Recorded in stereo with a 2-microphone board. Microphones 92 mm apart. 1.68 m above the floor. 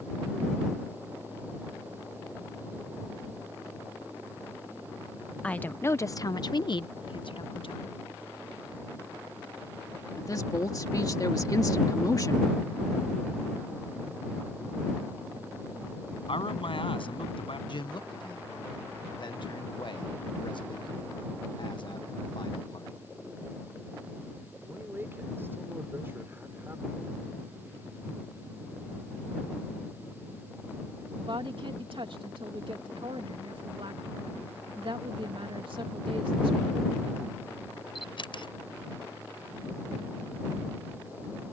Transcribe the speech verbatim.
I don't know just how much we need, answered Uncle John. At this bold speech there was instant commotion. I rubbed my eyes and looked about. Jim looked at him, then turned away resolutely, as out of final parting. One week and still no adventure had happened. The body can't be touched until we get the coroner in from Blackpool. That will be a matter of several days this week.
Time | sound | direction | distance
5.4 | a woman speaking | 15° left (ahead or behind) | ?
10.2 | a woman speaking | 40° left (ahead or behind) | ?
16.3 | a man speaking | 70° left (ahead or behind) | ?
17.7 | a man speaking | 60° left (ahead or behind) | ?
24.6 | a man speaking | 25° right (ahead or behind) | ?
31.2 | a woman speaking | 70° right (ahead or behind) | ?
38.0 | a camera shutter | 65° left (ahead or behind) | ?